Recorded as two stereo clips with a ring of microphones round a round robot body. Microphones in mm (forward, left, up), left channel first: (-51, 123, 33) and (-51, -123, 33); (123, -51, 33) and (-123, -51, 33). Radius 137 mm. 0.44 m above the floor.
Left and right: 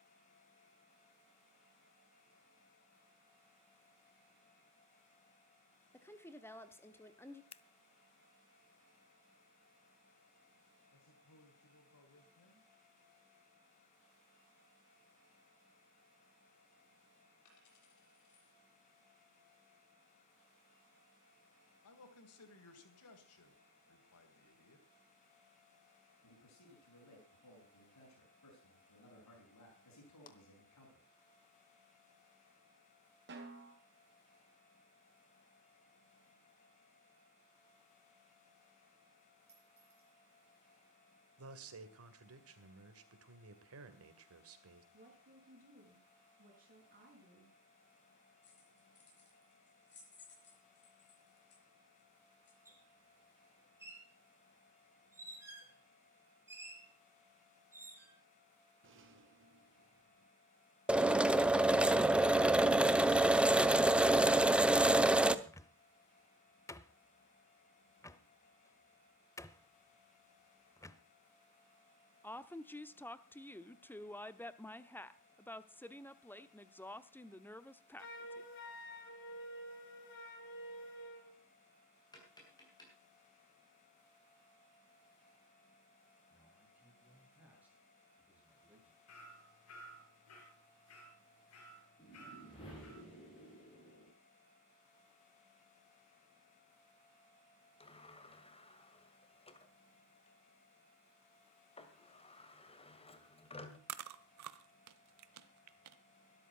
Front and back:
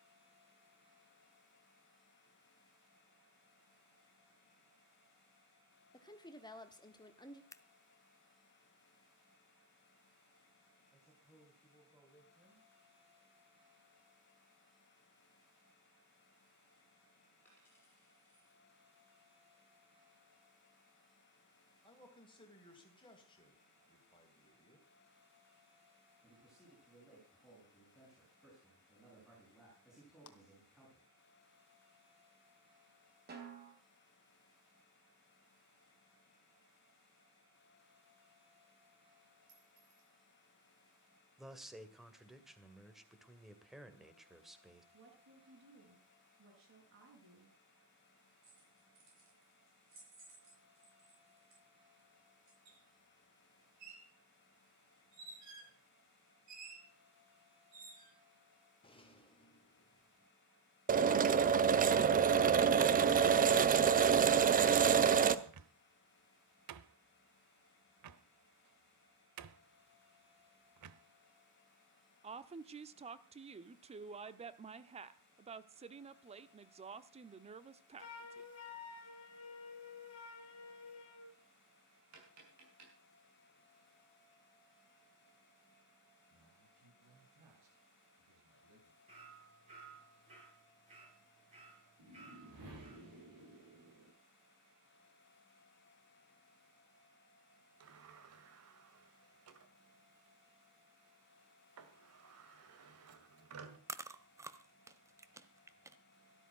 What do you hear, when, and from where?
5.9 s a woman speaking: 30° left, 1.3 m
7.5 s scissors: 60° left, 0.6 m
10.9 s a woman speaking: 95° left, 3.5 m
17.4 s a dropped coin: 85° left, 5.5 m
21.8 s a man speaking: 70° left, 3 m
26.2 s a man speaking: 90° left, 6 m
30.3 s a clap: 35° left, 1.4 m
33.3 s a snare drum: 130° right, 4 m
39.5 s a clink: 155° right, 7 m
41.4 s a man speaking: 90° right, 2 m
44.9 s a woman speaking: 145° right, 7.5 m
48.4 s keys jangling: 135° left, 6.5 m
52.6 s a squeak: 170° right, 8 m
58.8 s a rattle: 65° right, 2 m
60.9 s a drill: 170° right, 0.9 m
65.5 s a cupboard door: 170° left, 0.8 m
72.2 s a woman speaking: 160° left, 0.8 m
78.0 s a flute: 40° left, 2.5 m
82.1 s tapping: 165° left, 7 m
86.3 s a man speaking: 175° right, 7.5 m
89.1 s hammering: 110° left, 6.5 m
92.0 s a whoosh: 160° left, 8 m
97.8 s a sliding door: 155° left, 1.9 m
103.9 s chewing: 100° right, 1.0 m